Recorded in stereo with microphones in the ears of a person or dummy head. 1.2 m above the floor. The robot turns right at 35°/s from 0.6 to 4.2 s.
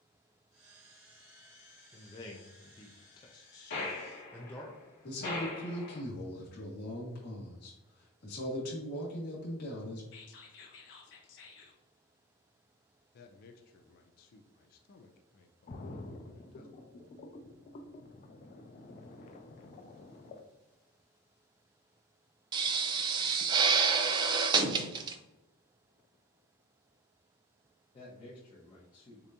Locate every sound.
1.9 s a man speaking: 25° left (ahead or behind), 0.5 m; by 4.7 s 15° left (ahead or behind), 0.5 m
3.7 s a gunshot: 65° left (ahead or behind), 2.5 m; by 6.0 s 45° left (ahead or behind), 2.5 m
5.0 s a man speaking: 55° left (ahead or behind), 2 m
10.1 s whispering: 60° left (ahead or behind), 0.9 m
13.1 s a man speaking: 55° left (ahead or behind), 0.5 m
15.7 s a splash: 35° left (ahead or behind), 0.5 m
22.5 s a pop: 25° right (ahead or behind), 0.5 m
27.9 s a man speaking: 30° left (ahead or behind), 1.0 m